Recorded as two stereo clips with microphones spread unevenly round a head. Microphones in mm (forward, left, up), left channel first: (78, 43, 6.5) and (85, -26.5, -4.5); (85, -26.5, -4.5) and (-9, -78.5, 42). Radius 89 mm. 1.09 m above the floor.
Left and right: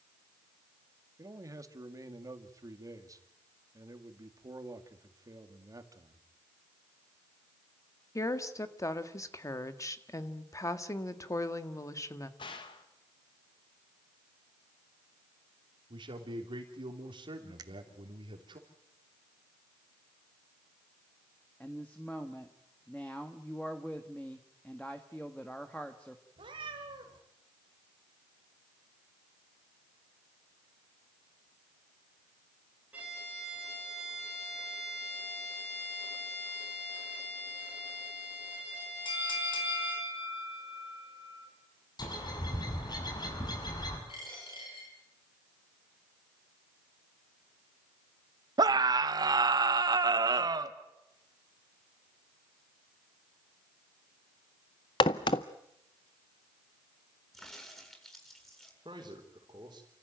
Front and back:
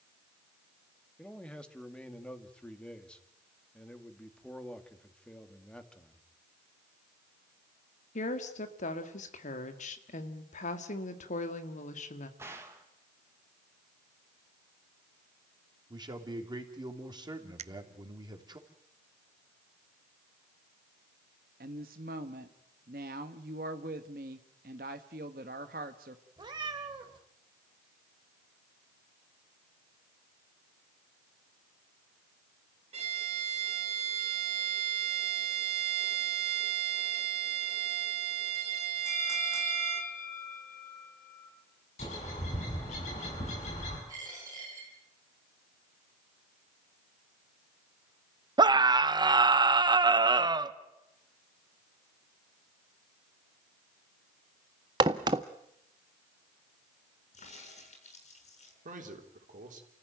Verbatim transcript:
It only has to remain another three days, and it would be poor luck if it failed in that time. Pierre stepped out of his carriage and, passing the toiling militiamen, "We shall be a great deal more certain of that when we have trouble." And this moment, now you are with me, and I feel that our hearts are Fraser, of course.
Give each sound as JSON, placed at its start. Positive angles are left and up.
{"t": 1.2, "sound": "a man speaking", "azimuth_deg": -45, "distance_m": 2.5}
{"t": 8.2, "sound": "a woman speaking", "azimuth_deg": 50, "distance_m": 1.8}
{"t": 12.4, "sound": "a gunshot", "azimuth_deg": 125, "distance_m": 1.3}
{"t": 15.9, "sound": "a man speaking", "azimuth_deg": -95, "distance_m": 3.5}
{"t": 17.6, "sound": "a finger snap", "azimuth_deg": -110, "distance_m": 0.7}
{"t": 21.6, "sound": "a woman speaking", "azimuth_deg": 180, "distance_m": 1.4}
{"t": 26.4, "sound": "a cat meowing", "azimuth_deg": -105, "distance_m": 2.5}
{"t": 32.9, "sound": "a violin", "azimuth_deg": -170, "distance_m": 1.4}
{"t": 39.0, "sound": "a bell", "azimuth_deg": 95, "distance_m": 3.0}
{"t": 42.0, "sound": "a bird", "azimuth_deg": 70, "distance_m": 7.0}
{"t": 44.1, "sound": "a dropped coin", "azimuth_deg": 140, "distance_m": 6.0}
{"t": 48.6, "sound": "a scream", "azimuth_deg": -85, "distance_m": 1.3}
{"t": 55.0, "sound": "a crack", "azimuth_deg": 135, "distance_m": 0.5}
{"t": 57.3, "sound": "a crack", "azimuth_deg": 15, "distance_m": 7.5}
{"t": 58.9, "sound": "a man speaking", "azimuth_deg": -140, "distance_m": 3.5}